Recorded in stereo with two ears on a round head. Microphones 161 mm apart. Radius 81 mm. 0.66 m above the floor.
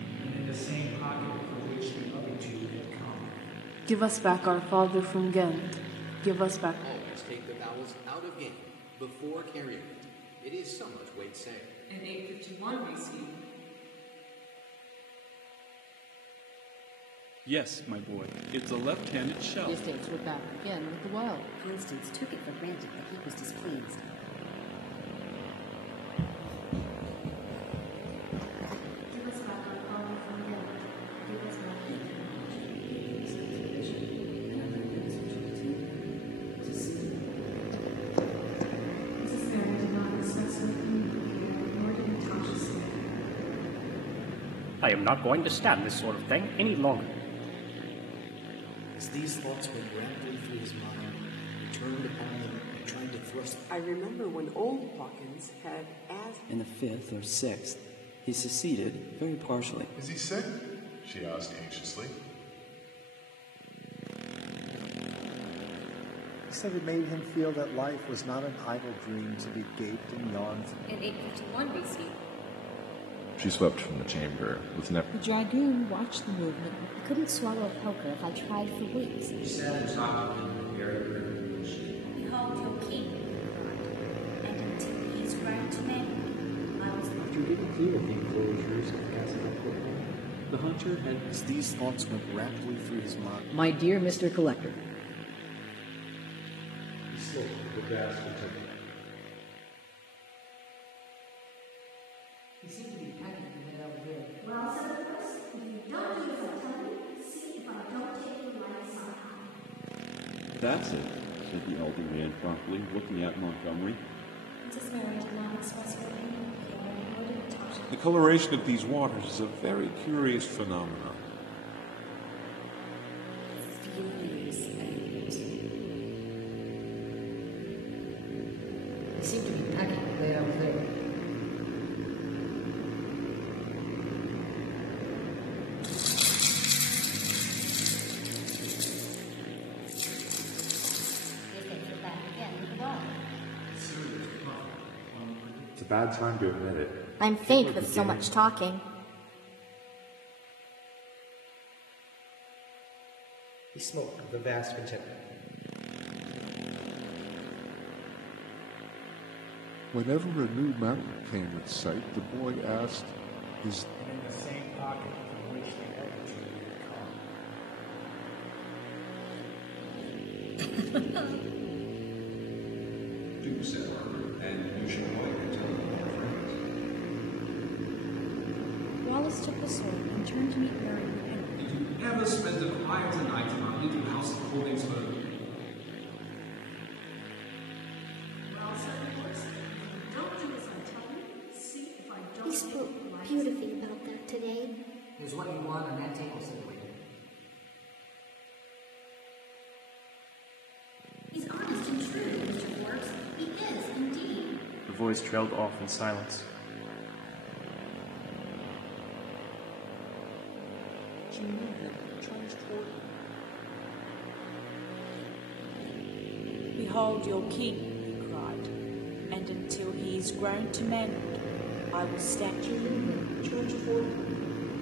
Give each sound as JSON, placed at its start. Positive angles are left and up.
{"t": 0.2, "sound": "a man speaking", "side_deg": -65, "distance_m": 8.5}
{"t": 3.9, "sound": "a woman speaking", "side_deg": -15, "distance_m": 0.9}
{"t": 6.8, "sound": "a man speaking", "side_deg": -40, "distance_m": 2.0}
{"t": 11.9, "sound": "a woman speaking", "side_deg": -80, "distance_m": 6.0}
{"t": 17.5, "sound": "a man speaking", "side_deg": -50, "distance_m": 0.7}
{"t": 19.6, "sound": "a woman speaking", "side_deg": -20, "distance_m": 0.9}
{"t": 21.6, "sound": "a woman speaking", "side_deg": 45, "distance_m": 1.0}
{"t": 26.2, "sound": "running footsteps", "side_deg": -35, "distance_m": 0.8}
{"t": 29.1, "sound": "a woman speaking", "side_deg": -50, "distance_m": 5.0}
{"t": 31.9, "sound": "a man speaking", "side_deg": 45, "distance_m": 7.5}
{"t": 37.7, "sound": "running footsteps", "side_deg": 40, "distance_m": 1.6}
{"t": 39.2, "sound": "a woman speaking", "side_deg": 75, "distance_m": 2.5}
{"t": 44.8, "sound": "a man speaking", "side_deg": -20, "distance_m": 0.7}
{"t": 49.0, "sound": "a man speaking", "side_deg": 40, "distance_m": 2.0}
{"t": 53.7, "sound": "a woman speaking", "side_deg": 15, "distance_m": 1.6}
{"t": 56.5, "sound": "a man speaking", "side_deg": 40, "distance_m": 0.9}
{"t": 60.0, "sound": "a man speaking", "side_deg": 5, "distance_m": 3.5}
{"t": 66.5, "sound": "a man speaking", "side_deg": 15, "distance_m": 0.8}
{"t": 70.9, "sound": "a woman speaking", "side_deg": 45, "distance_m": 1.8}
{"t": 73.4, "sound": "a man speaking", "side_deg": 10, "distance_m": 0.5}
{"t": 75.1, "sound": "a woman speaking", "side_deg": 30, "distance_m": 0.6}
{"t": 77.0, "sound": "a woman speaking", "side_deg": -20, "distance_m": 0.9}
{"t": 79.4, "sound": "a man speaking", "side_deg": -55, "distance_m": 9.5}
{"t": 82.2, "sound": "a woman speaking", "side_deg": -60, "distance_m": 4.0}
{"t": 87.2, "sound": "a man speaking", "side_deg": -60, "distance_m": 1.3}
{"t": 91.3, "sound": "a man speaking", "side_deg": -20, "distance_m": 0.8}
{"t": 93.5, "sound": "a man speaking", "side_deg": 5, "distance_m": 0.6}
{"t": 97.1, "sound": "a man speaking", "side_deg": 50, "distance_m": 2.0}
{"t": 102.6, "sound": "a man speaking", "side_deg": -5, "distance_m": 8.5}
{"t": 104.4, "sound": "a woman speaking", "side_deg": -65, "distance_m": 5.5}
{"t": 110.6, "sound": "a man speaking", "side_deg": 45, "distance_m": 0.7}
{"t": 114.6, "sound": "a woman speaking", "side_deg": 35, "distance_m": 4.0}
{"t": 117.9, "sound": "a man speaking", "side_deg": -30, "distance_m": 0.8}
{"t": 123.6, "sound": "a woman speaking", "side_deg": -40, "distance_m": 1.7}
{"t": 129.2, "sound": "a man speaking", "side_deg": -75, "distance_m": 2.5}
{"t": 135.8, "sound": "crumpling", "side_deg": 30, "distance_m": 3.0}
{"t": 141.5, "sound": "a woman speaking", "side_deg": 10, "distance_m": 4.0}
{"t": 143.7, "sound": "a man speaking", "side_deg": -75, "distance_m": 5.0}
{"t": 145.8, "sound": "a man speaking", "side_deg": -55, "distance_m": 1.3}
{"t": 147.2, "sound": "a woman speaking", "side_deg": -20, "distance_m": 0.7}
{"t": 153.8, "sound": "a man speaking", "side_deg": 45, "distance_m": 1.9}
{"t": 159.9, "sound": "a man speaking", "side_deg": -30, "distance_m": 0.5}
{"t": 163.9, "sound": "a man speaking", "side_deg": 10, "distance_m": 3.5}
{"t": 170.6, "sound": "a giggle", "side_deg": -65, "distance_m": 1.0}
{"t": 173.4, "sound": "a man speaking", "side_deg": 45, "distance_m": 4.5}
{"t": 179.1, "sound": "a woman speaking", "side_deg": 40, "distance_m": 0.9}
{"t": 181.6, "sound": "a man speaking", "side_deg": -75, "distance_m": 6.5}
{"t": 188.5, "sound": "a woman speaking", "side_deg": 70, "distance_m": 5.5}
{"t": 192.4, "sound": "a woman speaking", "side_deg": -45, "distance_m": 1.7}
{"t": 195.2, "sound": "a man speaking", "side_deg": -15, "distance_m": 6.0}
{"t": 201.3, "sound": "a woman speaking", "side_deg": 80, "distance_m": 5.0}
{"t": 204.9, "sound": "a man speaking", "side_deg": 15, "distance_m": 0.8}
{"t": 211.3, "sound": "a woman speaking", "side_deg": 25, "distance_m": 1.2}
{"t": 216.8, "sound": "a woman speaking", "side_deg": -30, "distance_m": 1.0}
{"t": 222.6, "sound": "a woman speaking", "side_deg": -35, "distance_m": 2.5}